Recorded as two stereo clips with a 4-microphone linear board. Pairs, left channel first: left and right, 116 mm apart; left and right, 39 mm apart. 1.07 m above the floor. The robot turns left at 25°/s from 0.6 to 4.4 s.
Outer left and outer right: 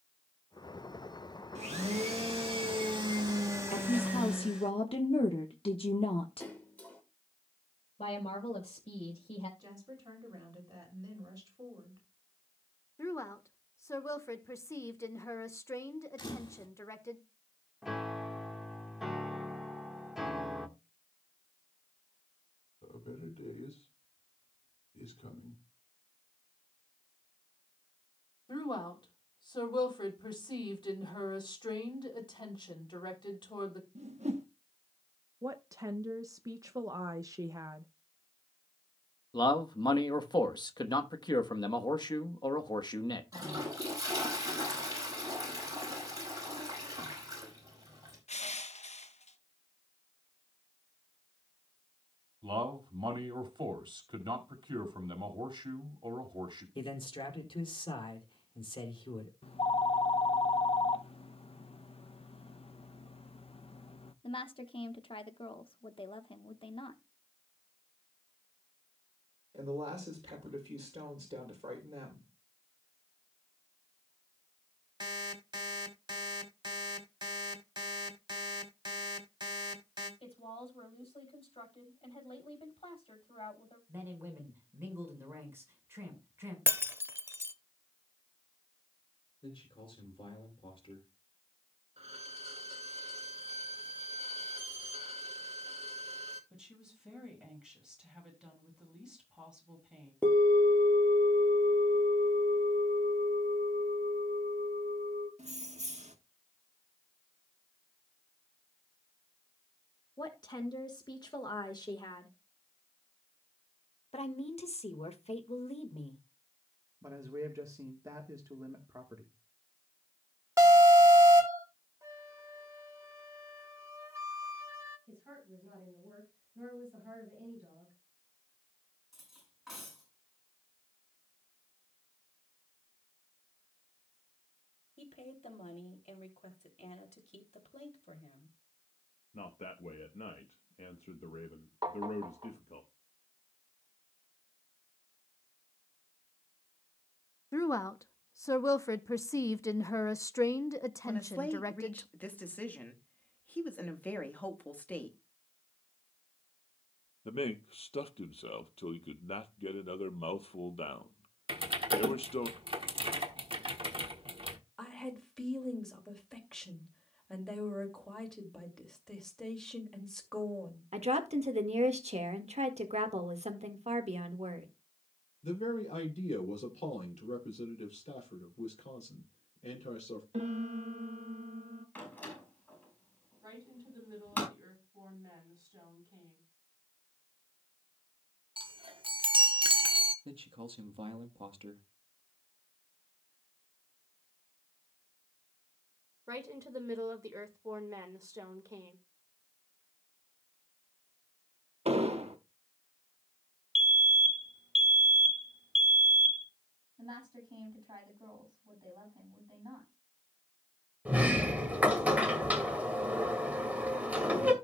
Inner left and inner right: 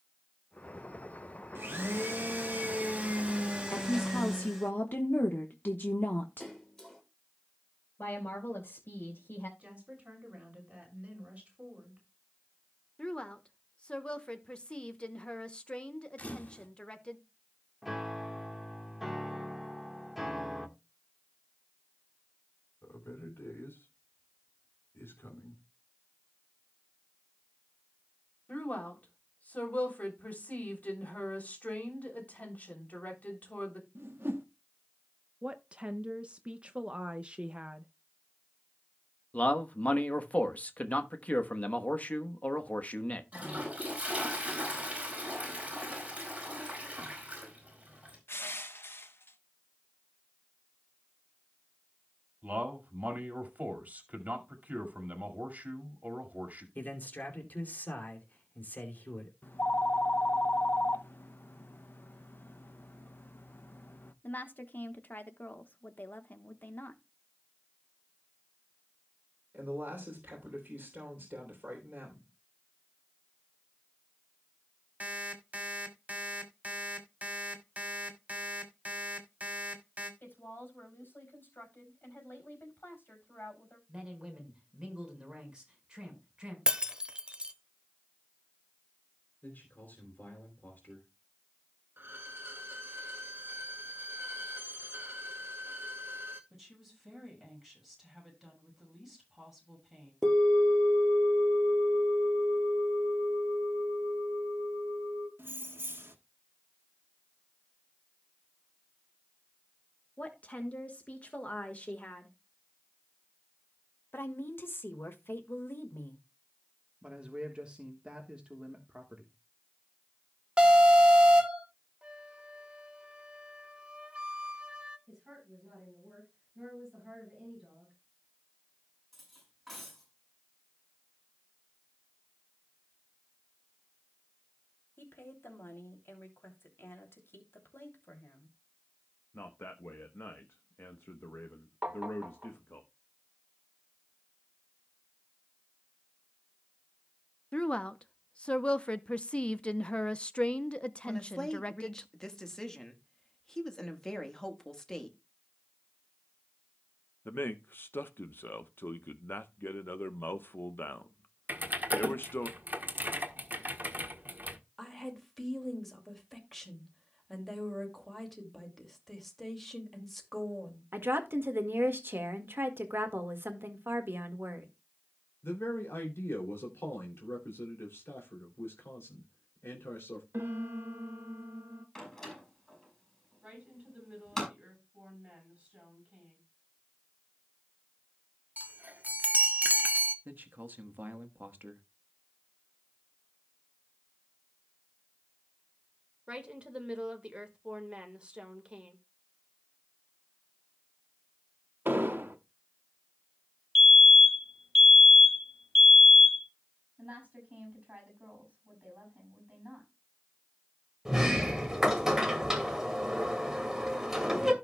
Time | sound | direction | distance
1.6 | a blender | 100° right | 2 m
3.7 | a woman speaking | 60° left (ahead or behind) | 1.0 m
6.4 | a splash | 15° left (ahead or behind) | 2.5 m
8.0 | a woman speaking | 70° left (ahead or behind) | 4 m
9.6 | a woman speaking | 30° right (ahead or behind) | 6 m
13.0 | a woman speaking | 25° left (ahead or behind) | 1.1 m
16.2 | a camera shutter | 40° left (ahead or behind) | 1.8 m
17.8 | a piano | 5° right (ahead or behind) | 1.5 m
22.8 | a man speaking | 75° left (ahead or behind) | 3.5 m
28.5 | a woman speaking | 40° left (ahead or behind) | 3 m
34.0 | a whoosh | 75° right (ahead or behind) | 1.0 m
35.4 | a woman speaking | 30° right (ahead or behind) | 0.5 m
39.3 | a man speaking | 40° left (ahead or behind) | 1.1 m
43.3 | a toilet flushing | 30° right (ahead or behind) | 5 m
48.3 | crushing | 75° left (ahead or behind) | 0.7 m
52.4 | a man speaking | 45° right (ahead or behind) | 2 m
56.8 | a man speaking | 50° left (ahead or behind) | 2.5 m
59.4 | a phone ringing | 55° left (ahead or behind) | 0.6 m
64.2 | a woman speaking | 50° left (ahead or behind) | 1.1 m
69.5 | a woman speaking | 40° right (ahead or behind) | 3.5 m
75.0 | an alarm clock | 40° right (ahead or behind) | 2 m
80.2 | a woman speaking | 60° left (ahead or behind) | 5 m
83.9 | a man speaking | 20° right (ahead or behind) | 5 m
86.7 | breaking glass | 20° right (ahead or behind) | 0.8 m
89.4 | a man speaking | 50° left (ahead or behind) | 3 m
92.0 | a violin | 65° right (ahead or behind) | 1.9 m
96.5 | a woman speaking | 5° right (ahead or behind) | 6 m
100.2 | a bell | 10° left (ahead or behind) | 4 m
105.4 | keys jangling | 80° right | 1.4 m
110.2 | a woman speaking | 40° left (ahead or behind) | 1.4 m
114.1 | a woman speaking | 65° left (ahead or behind) | 1.5 m
117.0 | a man speaking | 30° right (ahead or behind) | 1.2 m
120.6 | an alarm | 25° right (ahead or behind) | 2.5 m
122.0 | a flute | 25° right (ahead or behind) | 1.5 m
125.1 | a woman speaking | 15° right (ahead or behind) | 8.5 m
129.1 | cutlery clinking | centre (ahead or behind) | 6 m
135.0 | a woman speaking | 75° left (ahead or behind) | 3 m
139.3 | a man speaking | 75° left (ahead or behind) | 0.9 m
141.8 | tapping | 35° right (ahead or behind) | 1.2 m
147.5 | a woman speaking | 25° left (ahead or behind) | 0.6 m
151.1 | a woman speaking | 15° left (ahead or behind) | 1.4 m
157.2 | a man speaking | 60° left (ahead or behind) | 0.9 m
161.5 | typing on a keyboard | 50° right (ahead or behind) | 1.3 m
164.8 | a woman speaking | 5° left (ahead or behind) | 2 m
170.9 | a woman speaking | 70° right (ahead or behind) | 1.7 m
175.4 | a man speaking | 85° left | 2.5 m
180.3 | a piano | 70° right (ahead or behind) | 1.4 m
181.9 | a door slam | 15° left (ahead or behind) | 5.5 m
183.4 | a woman speaking | 30° right (ahead or behind) | 9 m
188.6 | a chime | 45° right (ahead or behind) | 0.8 m
190.2 | a man speaking | 55° right (ahead or behind) | 1.2 m
196.3 | a woman speaking | 25° right (ahead or behind) | 1.4 m
201.8 | an explosion | 65° right (ahead or behind) | 0.9 m
203.8 | a fire alarm | 5° right (ahead or behind) | 2.5 m
207.0 | a woman speaking | 35° right (ahead or behind) | 7 m
211.1 | a sliding door | 15° right (ahead or behind) | 2 m